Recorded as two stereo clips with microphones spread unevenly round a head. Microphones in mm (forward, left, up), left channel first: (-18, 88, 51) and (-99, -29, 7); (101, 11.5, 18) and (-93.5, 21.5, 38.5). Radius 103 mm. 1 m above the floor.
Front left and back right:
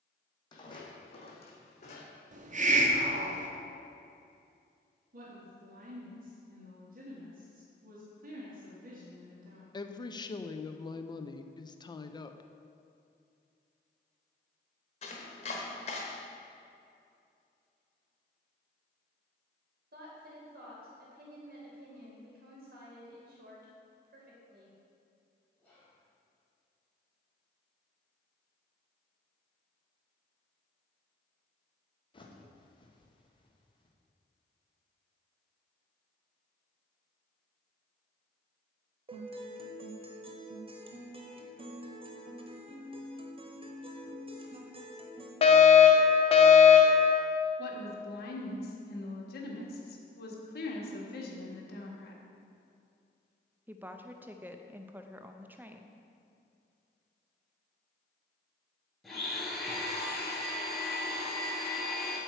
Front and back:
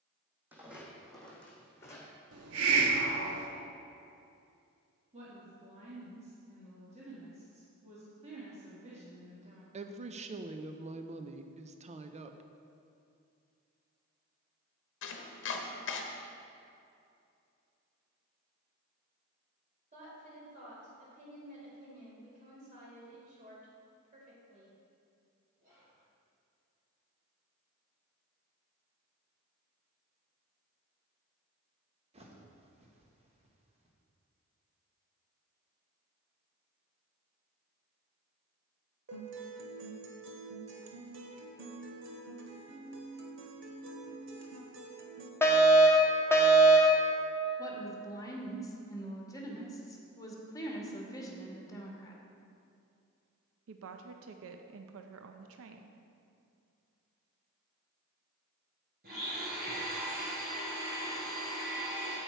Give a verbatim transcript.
What was blindness in the Legitimists was clearness of vision in the dark. Every shilling of my money is tied up. Thought fitted thought, opinion met opinion, we coincided, in short, perfectly. What was blindness in the Legitimists was clearness of vision in the Democrat. He bought her ticket and put her on the train.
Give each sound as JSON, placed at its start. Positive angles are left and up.
{"t": 0.5, "sound": "footsteps", "azimuth_deg": 100, "distance_m": 2.5}
{"t": 2.3, "sound": "a hiss", "azimuth_deg": -160, "distance_m": 1.1}
{"t": 5.1, "sound": "a woman speaking", "azimuth_deg": -125, "distance_m": 1.7}
{"t": 9.7, "sound": "a woman speaking", "azimuth_deg": 125, "distance_m": 0.6}
{"t": 15.0, "sound": "chopping", "azimuth_deg": -5, "distance_m": 1.0}
{"t": 19.9, "sound": "a woman speaking", "azimuth_deg": -125, "distance_m": 3.5}
{"t": 25.6, "sound": "whispering", "azimuth_deg": 135, "distance_m": 3.0}
{"t": 32.1, "sound": "a bird", "azimuth_deg": 120, "distance_m": 1.4}
{"t": 39.1, "sound": "a guitar", "azimuth_deg": 175, "distance_m": 1.1}
{"t": 45.4, "sound": "a fire alarm", "azimuth_deg": 35, "distance_m": 1.3}
{"t": 47.6, "sound": "a woman speaking", "azimuth_deg": 70, "distance_m": 1.8}
{"t": 53.7, "sound": "a woman speaking", "azimuth_deg": 160, "distance_m": 0.6}
{"t": 59.0, "sound": "a blender", "azimuth_deg": 140, "distance_m": 3.0}